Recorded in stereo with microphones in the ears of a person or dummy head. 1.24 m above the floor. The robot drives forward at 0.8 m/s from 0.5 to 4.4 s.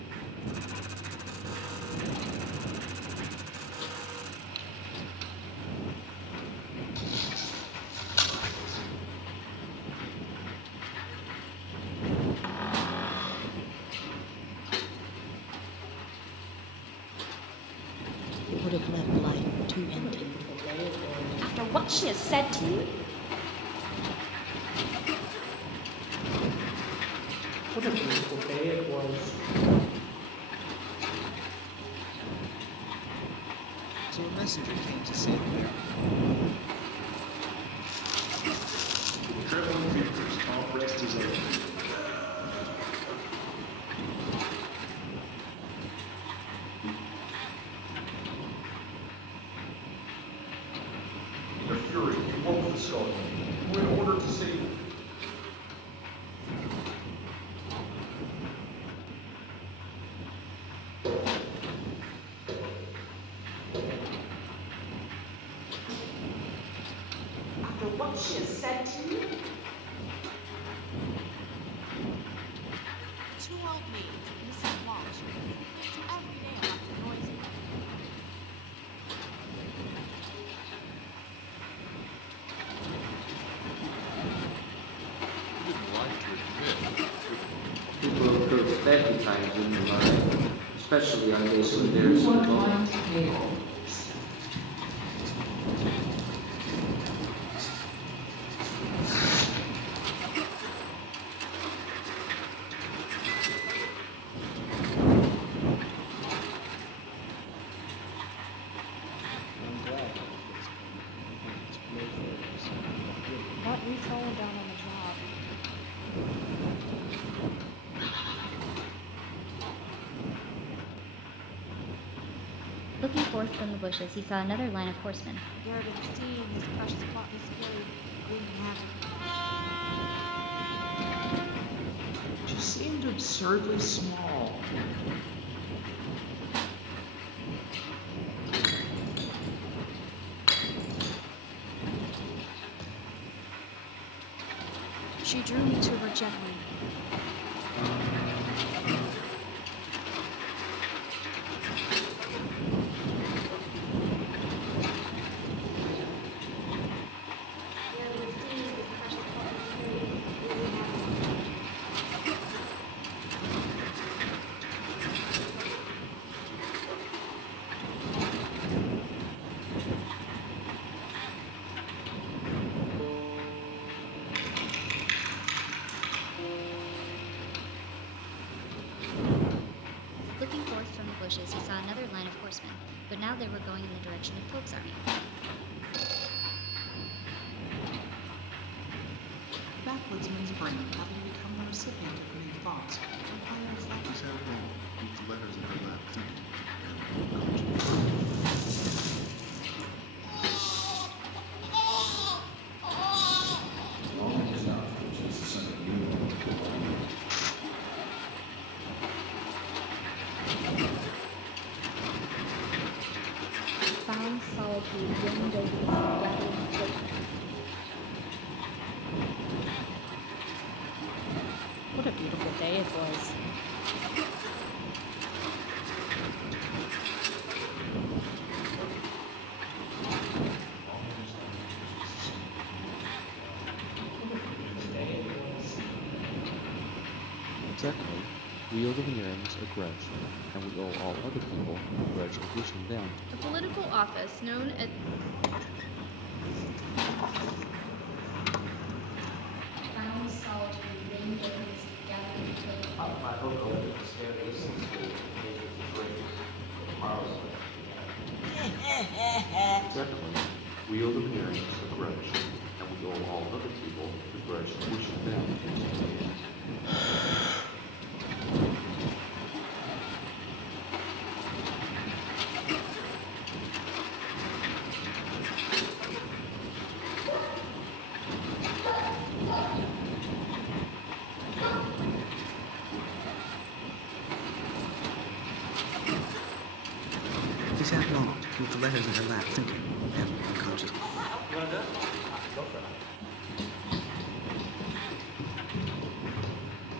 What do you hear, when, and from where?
4.5 s typing on a keyboard: 15° right (ahead or behind), 2.5 m
7.0 s sawing: 25° left (ahead or behind), 7.5 m
12.4 s a cupboard door: 5° left (ahead or behind), 1.2 m
18.5 s a man speaking: 35° left (ahead or behind), 0.7 m
19.9 s a woman speaking: 30° left (ahead or behind), 3 m
21.4 s a woman speaking: 5° left (ahead or behind), 3 m
27.8 s a woman speaking: 5° right (ahead or behind), 3 m
34.1 s a man speaking: 60° left (ahead or behind), 0.9 m
37.8 s a crack: 85° left, 1.9 m
39.3 s a man speaking: 40° right (ahead or behind), 2.5 m
41.9 s a shout: 65° right (ahead or behind), 3.5 m
46.8 s knocking: 50° left (ahead or behind), 7.5 m
51.6 s a man speaking: 30° right (ahead or behind), 6.5 m
61.0 s tapping: 20° right (ahead or behind), 3.5 m
65.9 s a snare drum: 45° right (ahead or behind), 9.5 m
67.6 s a woman speaking: 20° right (ahead or behind), 5.5 m
73.3 s a woman speaking: 75° right (ahead or behind), 0.9 m
85.6 s a man speaking: 65° left (ahead or behind), 1.4 m
88.0 s a man speaking: 75° right (ahead or behind), 2 m
91.6 s a woman speaking: 35° right (ahead or behind), 8 m
94.1 s writing: 45° right (ahead or behind), 5 m
99.0 s tearing paper: 20° left (ahead or behind), 2.5 m
103.3 s a microwave: 75° right (ahead or behind), 1.5 m
109.6 s a man speaking: 45° left (ahead or behind), 1.4 m
113.6 s a woman speaking: 35° left (ahead or behind), 1.6 m
118.0 s a bird: 30° left (ahead or behind), 5 m
123.0 s a woman speaking: centre (ahead or behind), 0.8 m
125.6 s a woman speaking: 85° left, 1.5 m
129.0 s a trumpet: 10° right (ahead or behind), 7.5 m
132.5 s a woman speaking: 50° left (ahead or behind), 1.5 m
138.6 s breaking glass: 25° left (ahead or behind), 3 m
142.8 s a thud: 40° left (ahead or behind), 8.5 m
145.2 s a woman speaking: 70° left (ahead or behind), 0.6 m
147.8 s a piano: 35° left (ahead or behind), 2.5 m
155.7 s breathing: 80° right, 4 m
157.9 s a woman speaking: 25° right (ahead or behind), 3.5 m
173.0 s a guitar: 35° right (ahead or behind), 1.2 m
174.3 s typing on a keyboard: 65° right (ahead or behind), 8.5 m
176.4 s a guitar: 40° left (ahead or behind), 3.5 m
180.4 s a woman speaking: 35° right (ahead or behind), 1.0 m
185.9 s a phone ringing: 45° right (ahead or behind), 0.9 m
189.8 s a woman speaking: 65° right (ahead or behind), 3 m
194.1 s a man speaking: 70° left (ahead or behind), 2.5 m
197.7 s an explosion: 65° left (ahead or behind), 4 m
200.2 s a baby crying: 45° left (ahead or behind), 2.5 m
204.1 s a man speaking: 60° right (ahead or behind), 3 m
207.3 s dishes clattering: 55° left (ahead or behind), 0.7 m
213.9 s a woman speaking: 10° right (ahead or behind), 0.9 m
215.9 s a piano: 20° left (ahead or behind), 1.4 m
222.0 s a woman speaking: 45° left (ahead or behind), 0.6 m
230.8 s a man speaking: 55° left (ahead or behind), 9 m
234.2 s a woman speaking: 55° left (ahead or behind), 7.5 m
237.8 s a man speaking: 20° left (ahead or behind), 0.6 m
243.3 s a woman speaking: 35° right (ahead or behind), 1.2 m
245.0 s a squeak: 50° left (ahead or behind), 0.7 m
249.8 s a woman speaking: 50° right (ahead or behind), 6.5 m
252.9 s a man speaking: 15° left (ahead or behind), 8.5 m
258.4 s laughter: 25° left (ahead or behind), 1.9 m
259.9 s a man speaking: 5° left (ahead or behind), 3.5 m
266.8 s breathing: 30° left (ahead or behind), 3 m
277.3 s a dog barking: 40° left (ahead or behind), 7.5 m
287.8 s a man speaking: 65° right (ahead or behind), 1.0 m
291.0 s a bicycle bell: 5° right (ahead or behind), 3 m
293.2 s running footsteps: 25° left (ahead or behind), 2 m; by 297.0 s 65° left (ahead or behind), 3.5 m